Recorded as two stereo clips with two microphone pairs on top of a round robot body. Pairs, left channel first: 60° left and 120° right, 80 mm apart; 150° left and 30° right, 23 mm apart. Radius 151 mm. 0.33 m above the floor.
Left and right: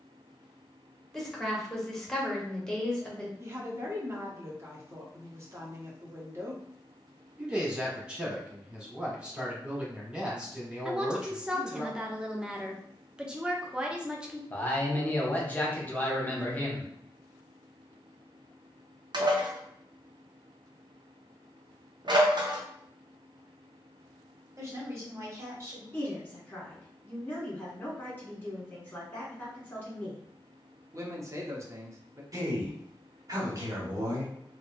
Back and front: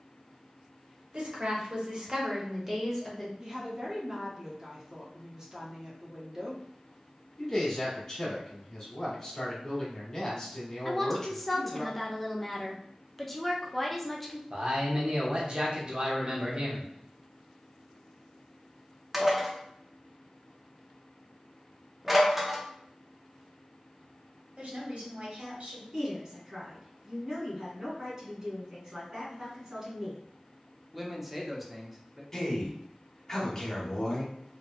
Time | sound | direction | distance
1.1 | a woman speaking | 15° right | 1.4 m
3.4 | a woman speaking | 100° right | 1.3 m
7.4 | a man speaking | 155° left | 1.8 m
10.8 | a woman speaking | 145° left | 0.9 m
14.5 | a man speaking | 15° left | 1.1 m
19.1 | dishes clattering | 130° right | 0.8 m
24.6 | a woman speaking | 65° right | 1.8 m
25.9 | a woman speaking | 30° left | 1.5 m
30.9 | a man speaking | 145° right | 1.0 m
32.3 | a man speaking | 160° right | 1.6 m